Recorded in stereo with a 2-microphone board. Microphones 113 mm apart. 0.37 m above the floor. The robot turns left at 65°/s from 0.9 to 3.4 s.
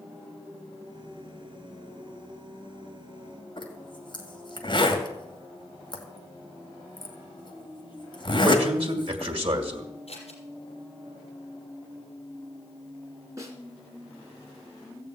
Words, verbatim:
Questions and exercises.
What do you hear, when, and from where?
3.6 s a zipper: 45° left (ahead or behind), 2.5 m
8.4 s a man speaking: 50° right (ahead or behind), 2 m
10.1 s scissors: 60° left (ahead or behind), 5 m
13.4 s a snare drum: 30° right (ahead or behind), 3 m